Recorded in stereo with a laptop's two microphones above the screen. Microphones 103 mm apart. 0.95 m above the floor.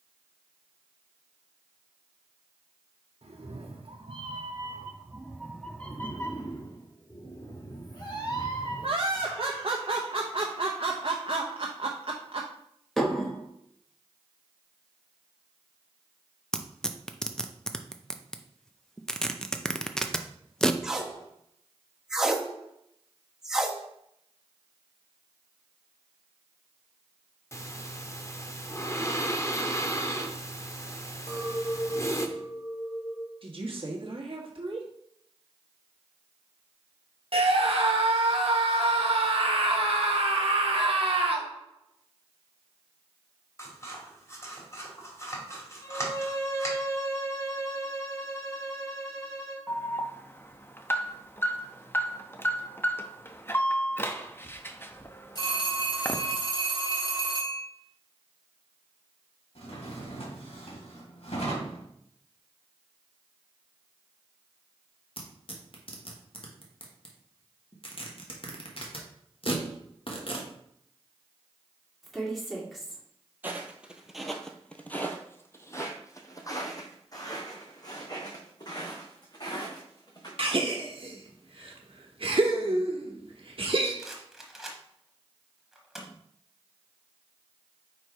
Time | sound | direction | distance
3.2 | a cat meowing | 70° right (ahead or behind) | 1.1 m
8.8 | laughter | 55° right (ahead or behind) | 0.7 m
13.0 | dishes clattering | centre (ahead or behind) | 0.8 m
16.5 | tearing paper | 5° left (ahead or behind) | 0.5 m
20.8 | tape being pulled | 5° right (ahead or behind) | 0.8 m
27.5 | breathing | 30° left (ahead or behind) | 0.6 m
31.3 | a clink | 60° left (ahead or behind) | 2 m
33.4 | a woman speaking | 55° right (ahead or behind) | 1.1 m
37.3 | a scream | 60° right (ahead or behind) | 1.2 m
43.6 | scissors | 30° left (ahead or behind) | 2.5 m
45.8 | a violin | 35° left (ahead or behind) | 2.5 m
49.7 | an alarm | 20° left (ahead or behind) | 0.6 m
55.4 | a phone ringing | 40° left (ahead or behind) | 3 m
59.5 | a drawer | 75° left (ahead or behind) | 2 m
65.2 | tearing paper | 55° left (ahead or behind) | 1.1 m
72.0 | a woman speaking | centre (ahead or behind) | 2.5 m
73.4 | footsteps | 20° right (ahead or behind) | 1.0 m
80.4 | a gasp | 55° right (ahead or behind) | 1.1 m
84.0 | a rattle | 5° right (ahead or behind) | 0.9 m